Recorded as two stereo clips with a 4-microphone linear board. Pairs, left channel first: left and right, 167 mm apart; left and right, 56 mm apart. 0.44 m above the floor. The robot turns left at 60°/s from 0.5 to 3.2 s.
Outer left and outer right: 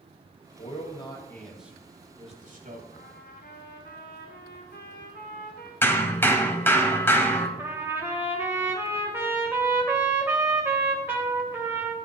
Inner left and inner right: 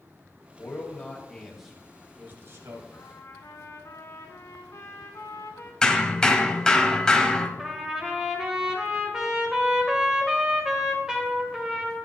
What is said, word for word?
Oil knot answer was discovered.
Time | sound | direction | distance
0.6 | a man speaking | 55° left | 3 m
2.9 | a trumpet | 50° left (ahead or behind) | 3 m
5.8 | hammering | 15° left (ahead or behind) | 1.3 m
7.6 | a trumpet | 15° right (ahead or behind) | 2 m